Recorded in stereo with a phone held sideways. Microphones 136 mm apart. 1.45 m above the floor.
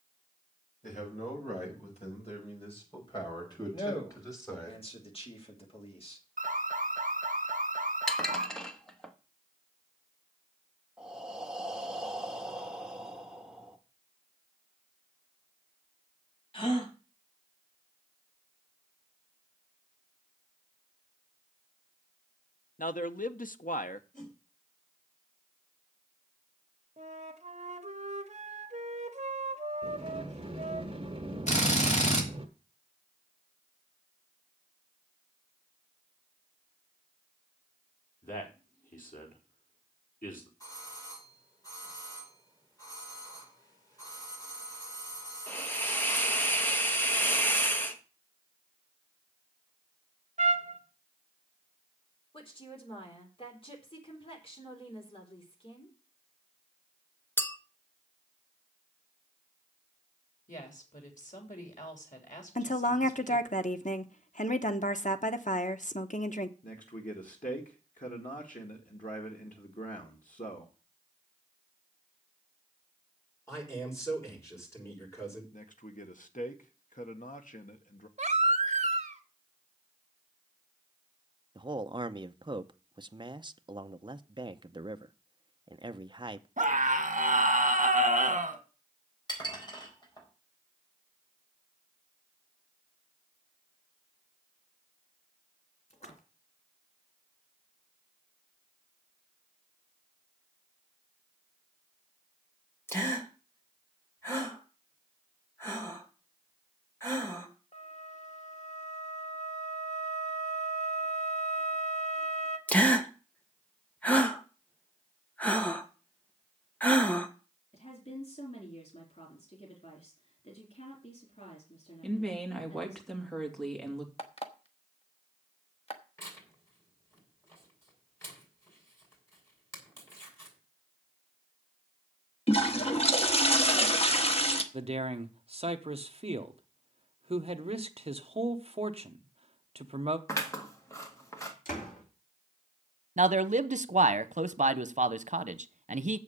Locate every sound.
0.8 s a man speaking: 70° left (ahead or behind), 6.5 m; by 4.7 s 15° left (ahead or behind), 6.5 m
3.7 s a man speaking: 45° left (ahead or behind), 3.5 m
6.4 s an alarm: 70° right (ahead or behind), 2 m
8.1 s dishes clattering: 5° left (ahead or behind), 1.3 m
11.0 s breathing: 5° right (ahead or behind), 1.4 m
16.5 s a gasp: 40° left (ahead or behind), 3 m
22.8 s a man speaking: 80° left, 0.8 m
24.1 s a whoosh: 75° left (ahead or behind), 4.5 m
27.0 s a flute: 55° right (ahead or behind), 1.3 m
29.8 s a sliding door: 40° right (ahead or behind), 1.6 m
31.5 s a drill: 60° left (ahead or behind), 3 m
38.2 s a man speaking: 85° left, 4 m
40.6 s a doorbell: 25° left (ahead or behind), 5 m
45.5 s a hiss: 15° left (ahead or behind), 1.5 m
50.4 s a trumpet: 55° right (ahead or behind), 1.9 m
52.3 s a woman speaking: 40° left (ahead or behind), 3.5 m
57.4 s a clink: 15° left (ahead or behind), 0.8 m
60.5 s a woman speaking: 70° left (ahead or behind), 3.5 m
62.5 s a woman speaking: 65° left (ahead or behind), 1.0 m
66.6 s a man speaking: 75° left (ahead or behind), 1.9 m
73.5 s a man speaking: 20° left (ahead or behind), 6 m
75.5 s a man speaking: 70° left (ahead or behind), 1.4 m
78.2 s a baby crying: 55° right (ahead or behind), 2 m
81.5 s a man speaking: 35° right (ahead or behind), 0.7 m
86.6 s a scream: 65° right (ahead or behind), 2 m
89.3 s dishes clattering: 30° left (ahead or behind), 4.5 m
95.9 s a splash: 55° left (ahead or behind), 2.5 m
102.9 s a gasp: 20° left (ahead or behind), 3 m
107.7 s a flute: 55° left (ahead or behind), 1.4 m
112.7 s a gasp: 10° left (ahead or behind), 1.4 m
117.7 s a woman speaking: 55° left (ahead or behind), 4 m
122.0 s a woman speaking: 5° left (ahead or behind), 3 m
124.2 s an alarm clock: 50° left (ahead or behind), 1.2 m
126.2 s tearing paper: 20° left (ahead or behind), 6.5 m
132.5 s a toilet flushing: 45° left (ahead or behind), 1.2 m
134.7 s a man speaking: 45° right (ahead or behind), 1.1 m
140.3 s scissors: 20° left (ahead or behind), 1.8 m
141.7 s a door slam: 80° left, 3.5 m
143.2 s a man speaking: 65° right (ahead or behind), 0.7 m